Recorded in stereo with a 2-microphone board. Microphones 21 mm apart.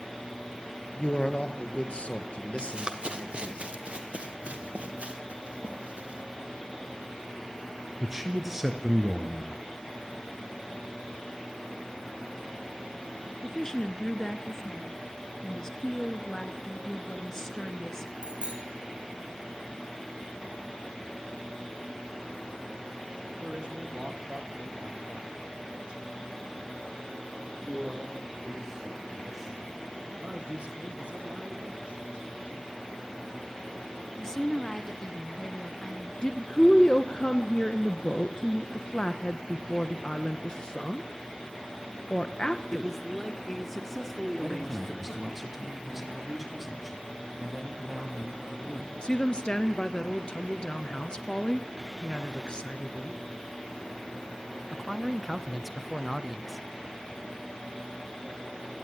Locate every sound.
1.0 s a man speaking: 60° left (ahead or behind), 3 m
2.6 s running footsteps: 50° right (ahead or behind), 3 m; by 6.2 s 80° right, 5.5 m
8.0 s a man speaking: 15° right (ahead or behind), 2.5 m
13.4 s a woman speaking: 25° left (ahead or behind), 1.7 m
18.2 s a bicycle bell: 55° right (ahead or behind), 7.5 m
23.4 s a man speaking: 50° right (ahead or behind), 7 m
27.6 s a man speaking: 15° right (ahead or behind), 8 m
30.1 s a man speaking: 60° right (ahead or behind), 5.5 m
34.2 s a woman speaking: 20° left (ahead or behind), 1.3 m
36.2 s a woman speaking: 40° left (ahead or behind), 1.4 m
42.7 s a man speaking: 15° left (ahead or behind), 1.8 m
44.3 s a man speaking: 10° right (ahead or behind), 5.5 m
49.0 s a woman speaking: 35° left (ahead or behind), 2.5 m
54.7 s a man speaking: 5° right (ahead or behind), 1.0 m